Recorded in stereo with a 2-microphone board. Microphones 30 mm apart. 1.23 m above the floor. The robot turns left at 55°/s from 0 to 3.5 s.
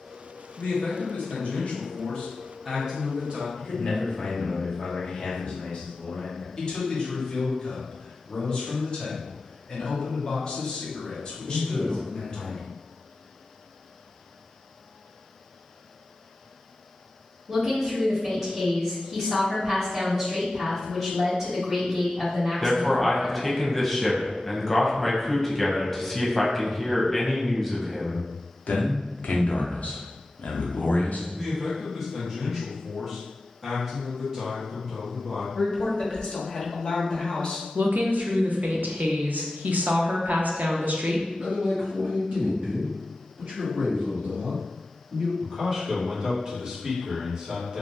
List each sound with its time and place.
0.6 s a man speaking: 110° left, 0.7 m; by 3.5 s 50° right, 0.7 m
3.6 s a man speaking: 35° left (ahead or behind), 1.0 m
6.6 s a man speaking: 30° left (ahead or behind), 1.2 m
11.5 s a man speaking: 20° left (ahead or behind), 1.2 m
17.5 s a woman speaking: 10° right (ahead or behind), 1.4 m
22.6 s a man speaking: 10° left (ahead or behind), 0.7 m
28.7 s a man speaking: 60° left (ahead or behind), 0.7 m
31.3 s a man speaking: 5° right (ahead or behind), 0.8 m
35.5 s a woman speaking: 30° left (ahead or behind), 1.0 m
37.8 s a woman speaking: 70° right (ahead or behind), 0.5 m
41.4 s a man speaking: 70° right (ahead or behind), 1.5 m
45.4 s a man speaking: 25° right (ahead or behind), 1.2 m